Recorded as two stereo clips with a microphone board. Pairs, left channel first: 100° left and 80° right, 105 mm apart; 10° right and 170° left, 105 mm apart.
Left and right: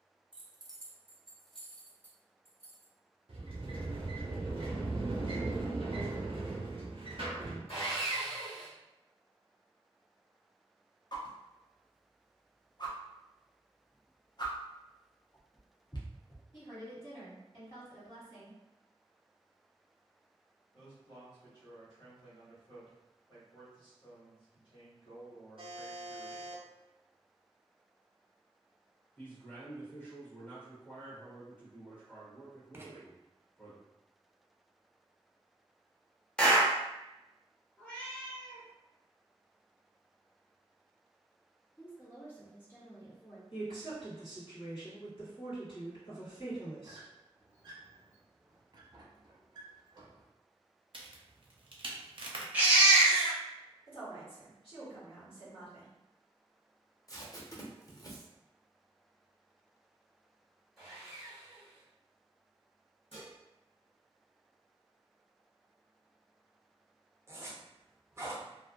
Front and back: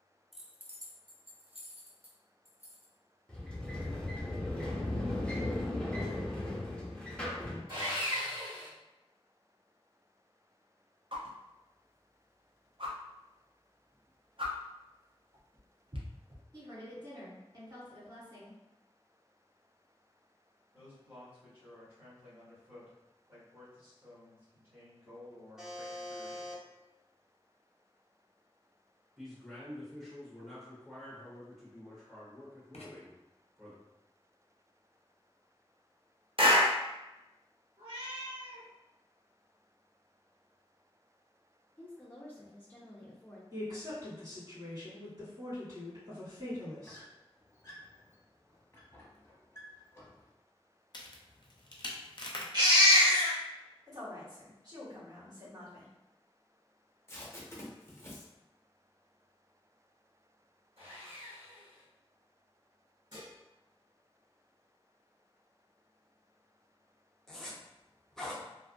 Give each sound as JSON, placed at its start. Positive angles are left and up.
{"t": 0.3, "sound": "keys jangling", "azimuth_deg": -100, "distance_m": 0.5}
{"t": 3.3, "sound": "a sliding door", "azimuth_deg": -90, "distance_m": 0.7}
{"t": 7.7, "sound": "sawing", "azimuth_deg": 125, "distance_m": 1.2}
{"t": 11.1, "sound": "a whoosh", "azimuth_deg": 140, "distance_m": 0.5}
{"t": 16.5, "sound": "a woman speaking", "azimuth_deg": 130, "distance_m": 1.9}
{"t": 20.7, "sound": "a man speaking", "azimuth_deg": 105, "distance_m": 1.3}
{"t": 25.6, "sound": "a buzzer", "azimuth_deg": -105, "distance_m": 0.7}
{"t": 29.2, "sound": "a man speaking", "azimuth_deg": 80, "distance_m": 1.0}
{"t": 32.7, "sound": "writing", "azimuth_deg": -10, "distance_m": 0.5}
{"t": 36.4, "sound": "a clap", "azimuth_deg": 180, "distance_m": 0.5}
{"t": 37.8, "sound": "a cat meowing", "azimuth_deg": 175, "distance_m": 1.3}
{"t": 41.8, "sound": "a woman speaking", "azimuth_deg": 50, "distance_m": 0.5}
{"t": 43.5, "sound": "a woman speaking", "azimuth_deg": 125, "distance_m": 1.9}
{"t": 46.8, "sound": "a squeak", "azimuth_deg": -60, "distance_m": 0.8}
{"t": 50.9, "sound": "a crack", "azimuth_deg": -55, "distance_m": 0.6}
{"t": 52.5, "sound": "a baby crying", "azimuth_deg": -150, "distance_m": 0.7}
{"t": 53.9, "sound": "a woman speaking", "azimuth_deg": 125, "distance_m": 1.6}
{"t": 57.1, "sound": "tape being pulled", "azimuth_deg": 45, "distance_m": 0.6}
{"t": 60.8, "sound": "sawing", "azimuth_deg": -170, "distance_m": 1.5}
{"t": 63.1, "sound": "dishes clattering", "azimuth_deg": 125, "distance_m": 1.7}
{"t": 67.3, "sound": "a zipper", "azimuth_deg": -90, "distance_m": 0.7}